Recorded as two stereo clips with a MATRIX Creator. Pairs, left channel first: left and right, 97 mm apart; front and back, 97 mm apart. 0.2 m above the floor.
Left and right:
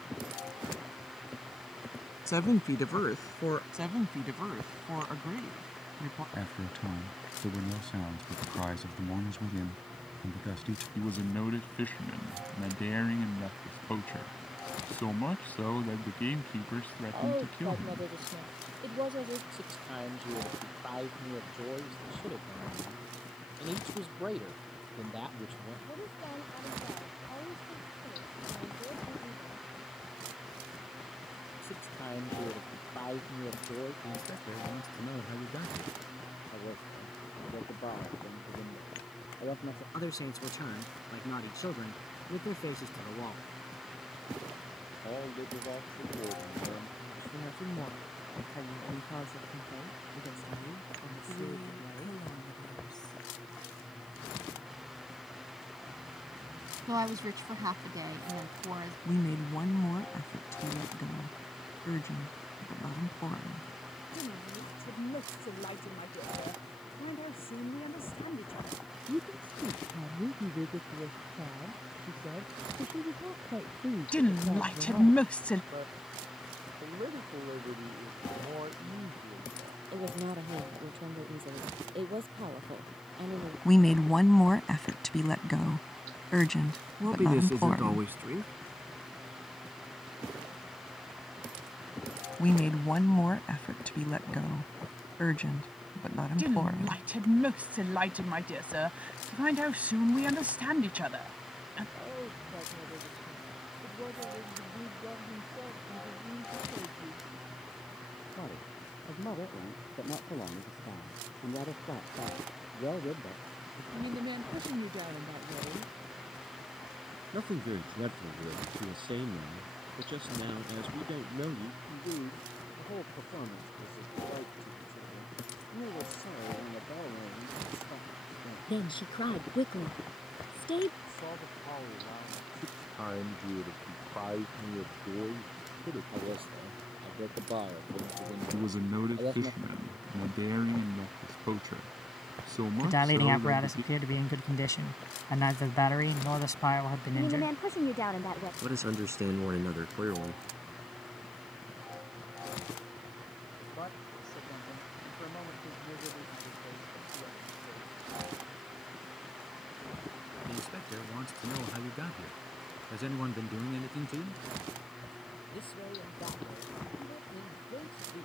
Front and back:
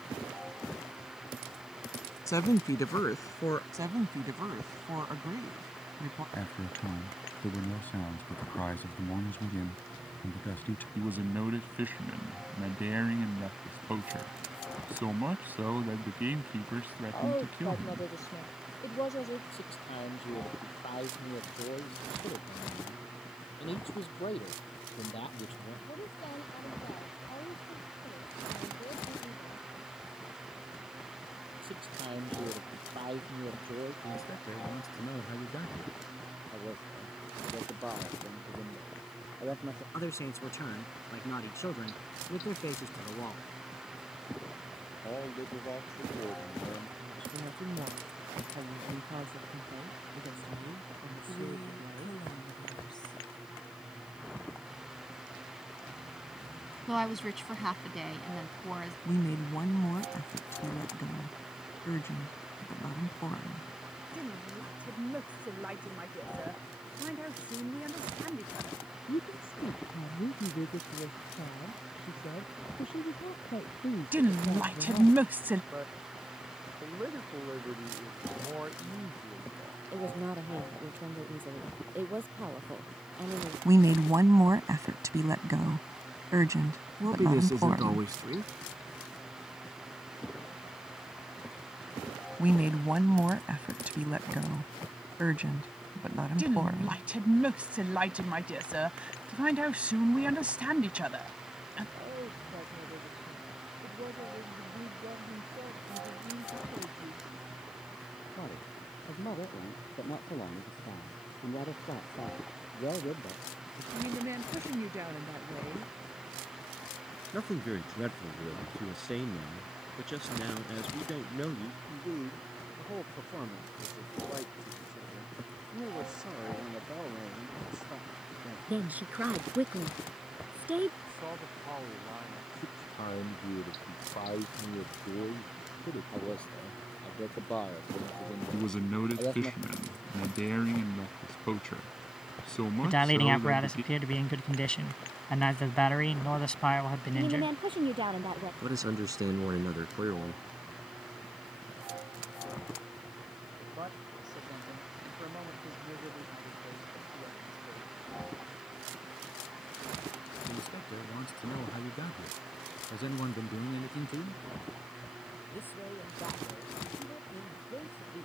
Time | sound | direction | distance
2.3 | a woman speaking | 45° left | ?
3.7 | a woman speaking | 165° right | ?
6.3 | a man speaking | 15° left | ?
10.9 | a man speaking | 135° left | ?
17.1 | a woman speaking | 55° right | ?
19.5 | a man speaking | 5° right | ?
25.9 | a woman speaking | 30° left | ?
31.6 | a man speaking | 155° left | ?
34.0 | a man speaking | 50° left | ?
36.5 | a man speaking | 100° left | ?
39.9 | a man speaking | 50° left | ?
45.0 | a man speaking | 60° left | ?
47.0 | a woman speaking | 150° left | ?
51.2 | a woman speaking | 45° left | ?
56.9 | a woman speaking | 95° right | ?
59.0 | a woman speaking | 45° left | ?
64.1 | a woman speaking | 100° left | ?
69.1 | a woman speaking | 20° right | ?
74.1 | a woman speaking | 145° left | ?
75.7 | a man speaking | 110° right | ?
79.9 | a woman speaking | 110° right | ?
83.7 | a woman speaking | 175° left | ?
87.0 | a man speaking | 150° right | ?
92.4 | a woman speaking | 135° left | ?
96.4 | a woman speaking | 130° right | ?
102.0 | a woman speaking | straight behind | ?
108.4 | a man speaking | 35° left | ?
113.9 | a woman speaking | 120° right | ?
117.3 | a man speaking | 95° right | ?
121.9 | a man speaking | 95° left | ?
128.7 | a woman speaking | 105° left | ?
131.0 | a man speaking | 105° left | ?
132.5 | a man speaking | 5° right | ?
136.1 | a man speaking | 80° right | ?
138.5 | a man speaking | 80° right | ?
142.8 | a man speaking | 75° left | ?
147.1 | a woman speaking | 145° left | ?
148.6 | a man speaking | 140° right | ?
153.8 | a man speaking | 135° left | ?
160.5 | a man speaking | straight ahead | ?
165.5 | a man speaking | 70° left | ?